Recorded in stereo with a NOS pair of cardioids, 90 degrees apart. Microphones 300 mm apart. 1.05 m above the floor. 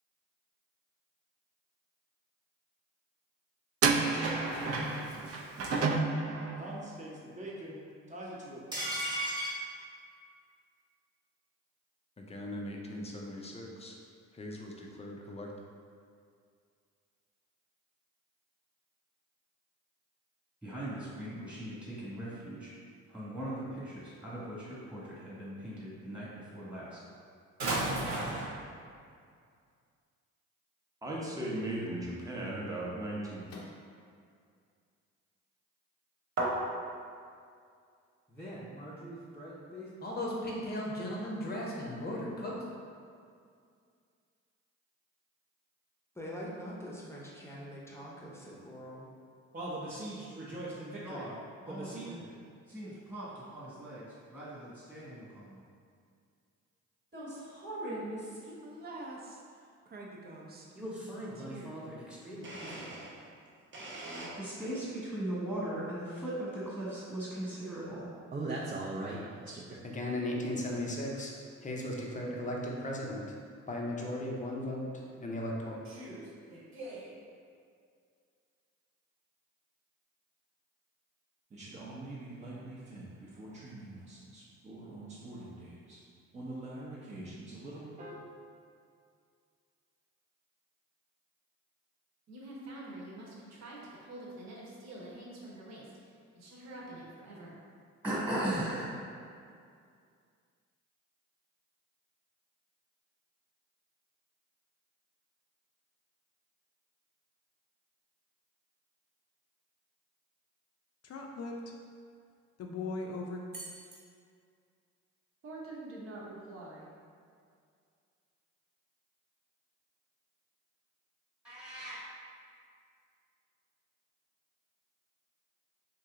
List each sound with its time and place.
3.8 s a door slam: 55° right, 0.6 m
6.6 s a man speaking: 25° right, 0.9 m
8.7 s dishes clattering: 15° right, 1.1 m
12.2 s a man speaking: 20° left, 0.5 m
20.6 s a man speaking: 5° right, 1.4 m
27.6 s an explosion: 65° right, 1.3 m
31.0 s a man speaking: 10° right, 0.8 m
33.5 s a microwave: 60° left, 0.6 m
36.4 s a thud: 55° right, 1.2 m
38.3 s a man speaking: 5° left, 0.7 m
40.0 s a man speaking: 35° left, 0.8 m
46.1 s a woman speaking: 10° left, 0.8 m
49.5 s a man speaking: 30° right, 0.7 m
51.0 s a man speaking: 5° right, 1.5 m
57.1 s a woman speaking: 35° right, 1.1 m
58.6 s a woman speaking: 35° right, 0.7 m
60.8 s a man speaking: 5° right, 1.0 m
62.4 s a blender: 40° right, 1.0 m
64.4 s a woman speaking: 5° right, 1.5 m
68.3 s a man speaking: 30° right, 0.5 m
69.8 s a man speaking: 25° left, 0.6 m
75.8 s a man speaking: 70° right, 1.2 m
81.5 s a man speaking: 25° right, 0.7 m
88.0 s a piano: 25° right, 0.6 m
92.3 s a woman speaking: 65° right, 1.1 m
98.0 s throat clearing: 5° right, 1.4 m
111.0 s a woman speaking: 55° left, 0.6 m
113.5 s keys jangling: 35° right, 1.0 m
115.4 s a woman speaking: 45° right, 0.9 m
121.5 s a cat meowing: 5° right, 1.3 m